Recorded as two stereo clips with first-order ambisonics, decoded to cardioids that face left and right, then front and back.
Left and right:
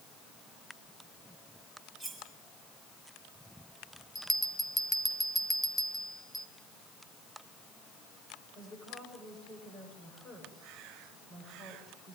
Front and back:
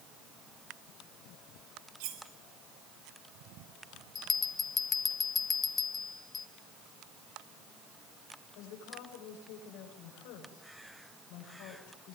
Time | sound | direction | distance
2.0 | cutlery clinking | straight behind | 4 m
4.2 | a bell | 10° left | 1.7 m
8.6 | a woman speaking | 15° left | 9 m